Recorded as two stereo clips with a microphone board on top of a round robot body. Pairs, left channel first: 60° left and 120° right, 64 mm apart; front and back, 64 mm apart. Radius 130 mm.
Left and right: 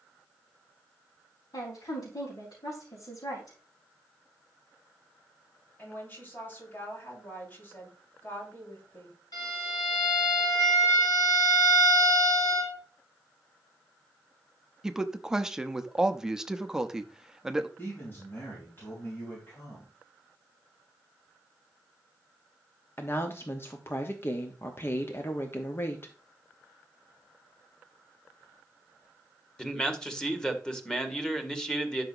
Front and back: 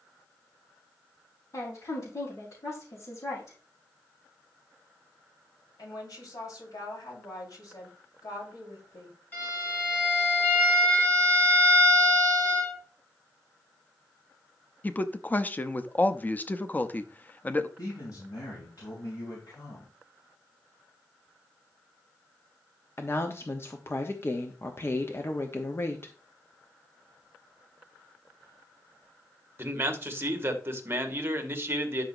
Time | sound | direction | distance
1.5 | a woman speaking | 35° left | 4.5 m
5.8 | a woman speaking | straight ahead | 5 m
9.3 | a violin | 60° left | 5 m
14.8 | a woman speaking | 45° right | 0.9 m
17.8 | a man speaking | 5° left | 4 m
23.0 | a woman speaking | 25° left | 1.3 m
29.6 | a man speaking | 140° left | 1.9 m